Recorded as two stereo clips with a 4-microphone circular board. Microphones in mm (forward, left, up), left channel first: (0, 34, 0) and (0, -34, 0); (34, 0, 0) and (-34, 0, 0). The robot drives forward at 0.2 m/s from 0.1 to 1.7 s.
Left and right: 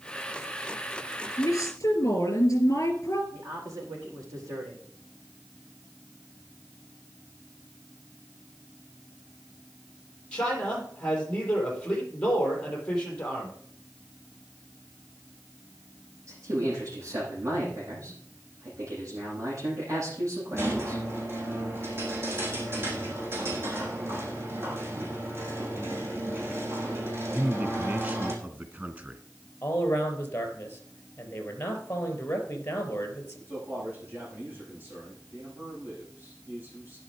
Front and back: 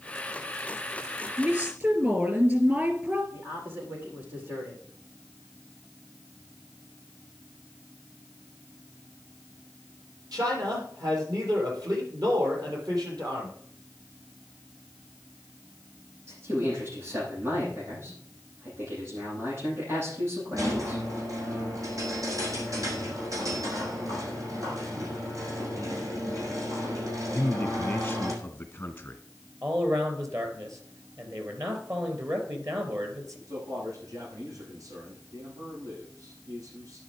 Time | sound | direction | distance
1.4 | a woman speaking | 125° left | 4 m
3.3 | a man speaking | 125° right | 9 m
10.3 | a man speaking | 160° left | 6.5 m
16.3 | a man speaking | 130° right | 9 m
20.5 | a squeak | 145° right | 5.5 m
27.3 | a man speaking | 45° right | 1.9 m
29.6 | a man speaking | 145° left | 3.5 m
33.5 | a man speaking | 150° right | 9 m